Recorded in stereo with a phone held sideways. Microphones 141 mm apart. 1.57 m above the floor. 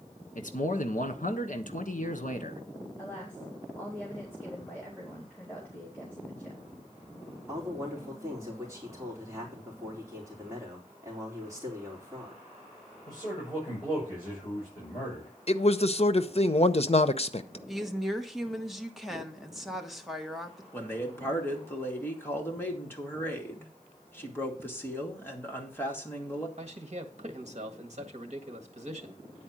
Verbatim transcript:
It's more than one hundred twenty years later. Alas, all the evidence given by everyone turned out to be against Mitya. All the wonderful things of which he told had happened before he came to the meadow, and while he was still a young frog. What sort of looking bloke is it who's been murdered? It was the sort of thing one does not expect. Be as near human as you can and satisfy your appetite. When they had parted, the lady called a maiden to her aid. She broke the seal, and unfastening the lock... Why should he have put himself in such a ridiculous position?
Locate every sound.
0.3 s a man speaking: 65° left (ahead or behind), 1.3 m
3.0 s a woman speaking: 15° left (ahead or behind), 2.5 m
7.5 s a man speaking: 15° right (ahead or behind), 3.5 m
13.1 s a man speaking: 30° left (ahead or behind), 6.5 m
15.5 s a man speaking: 45° left (ahead or behind), 0.7 m
17.7 s a woman speaking: centre (ahead or behind), 1.3 m
20.7 s a man speaking: 15° left (ahead or behind), 2.5 m
26.6 s a man speaking: 50° right (ahead or behind), 1.6 m